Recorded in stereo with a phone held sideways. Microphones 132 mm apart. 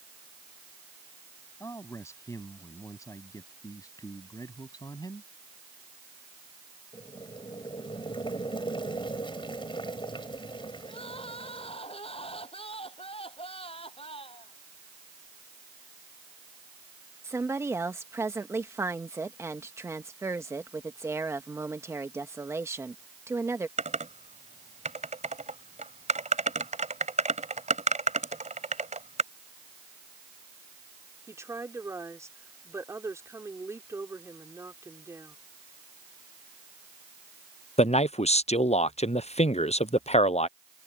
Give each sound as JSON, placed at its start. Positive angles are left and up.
{"t": 1.6, "sound": "a man speaking", "side_deg": 20}
{"t": 6.9, "sound": "boiling", "side_deg": 40}
{"t": 10.8, "sound": "crying", "side_deg": 50}
{"t": 17.2, "sound": "a woman speaking", "side_deg": -20}
{"t": 23.8, "sound": "typing on a keyboard", "side_deg": -70}
{"t": 28.2, "sound": "a pop", "side_deg": 75}
{"t": 31.3, "sound": "a woman speaking", "side_deg": -25}
{"t": 37.8, "sound": "a man speaking", "side_deg": 60}